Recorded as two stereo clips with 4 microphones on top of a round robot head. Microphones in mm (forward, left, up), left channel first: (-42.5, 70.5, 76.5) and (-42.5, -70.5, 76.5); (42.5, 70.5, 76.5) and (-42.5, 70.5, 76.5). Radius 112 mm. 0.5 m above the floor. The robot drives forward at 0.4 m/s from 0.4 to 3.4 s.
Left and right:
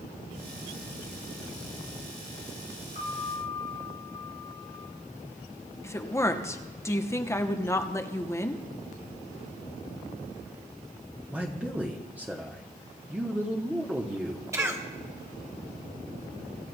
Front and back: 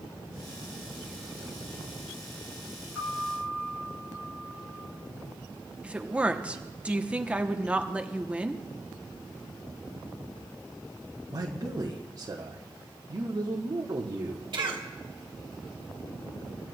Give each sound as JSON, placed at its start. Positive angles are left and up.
{"t": 3.0, "sound": "a piano", "azimuth_deg": 55, "distance_m": 3.5}
{"t": 5.8, "sound": "a woman speaking", "azimuth_deg": 125, "distance_m": 1.1}
{"t": 11.3, "sound": "a man speaking", "azimuth_deg": -165, "distance_m": 1.3}
{"t": 14.5, "sound": "a cough", "azimuth_deg": -160, "distance_m": 2.0}